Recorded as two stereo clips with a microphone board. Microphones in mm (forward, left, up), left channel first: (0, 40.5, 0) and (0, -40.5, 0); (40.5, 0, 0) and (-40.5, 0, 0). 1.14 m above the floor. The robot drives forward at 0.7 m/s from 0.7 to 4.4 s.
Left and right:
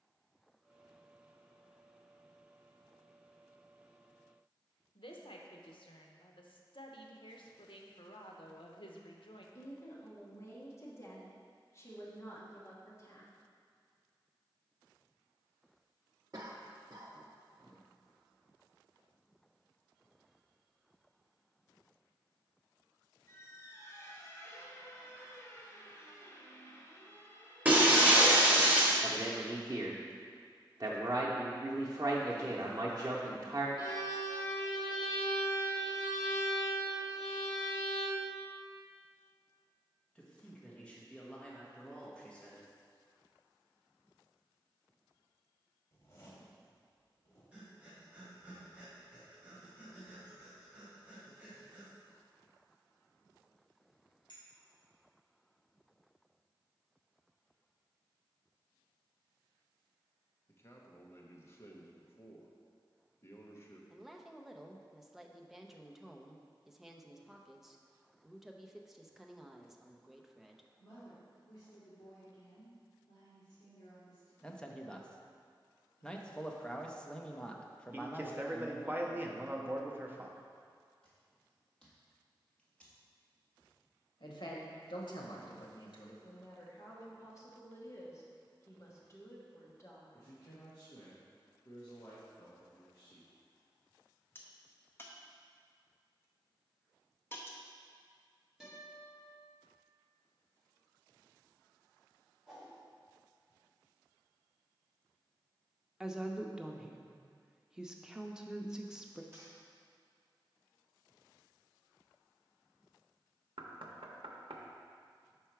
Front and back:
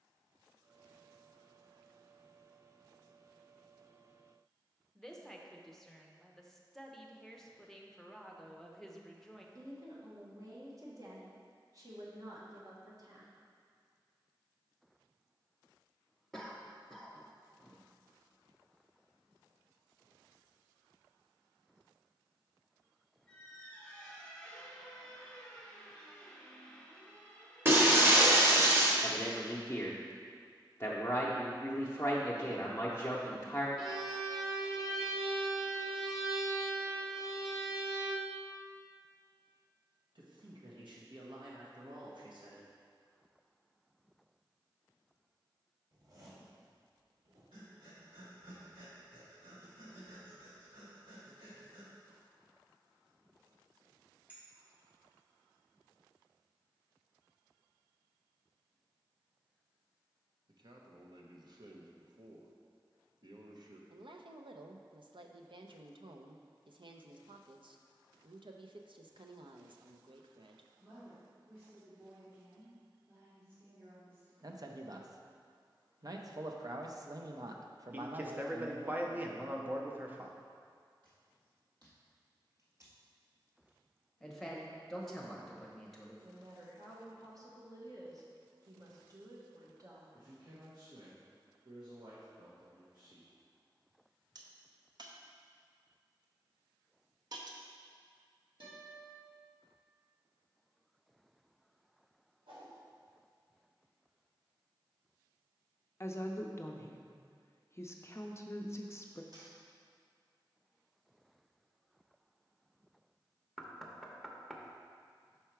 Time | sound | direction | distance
5.0 | a woman speaking | 85° left | 0.7 m
9.6 | a woman speaking | 140° left | 1.2 m
16.3 | a cough | 85° right | 0.6 m
23.3 | a squeak | 70° left | 0.8 m
27.6 | breaking glass | 150° right | 1.0 m
29.0 | a man speaking | 50° right | 0.6 m
33.8 | a violin | 90° left | 1.1 m
40.1 | a man speaking | 165° left | 1.2 m
45.9 | a zipper | 145° left | 2 m
47.5 | breathing | 165° right | 2 m
54.3 | a clink | 110° left | 1.9 m
60.5 | a man speaking | 150° left | 0.9 m
63.9 | a woman speaking | 175° right | 0.5 m
70.8 | a woman speaking | 120° left | 2 m
74.4 | a man speaking | 165° left | 0.6 m
77.9 | a man speaking | 130° right | 0.6 m
81.0 | footsteps | 170° left | 2 m
84.2 | a man speaking | 85° left | 1.1 m
86.2 | a woman speaking | 140° left | 1.3 m
90.1 | a man speaking | 145° left | 1.1 m
94.3 | a crack | 150° left | 0.7 m
98.6 | a guitar | 175° right | 2 m
102.5 | a whoosh | straight behind | 1.6 m
106.0 | a woman speaking | 15° right | 0.5 m
109.3 | a dropped coin | 150° right | 2.5 m
113.6 | knocking | 90° right | 0.6 m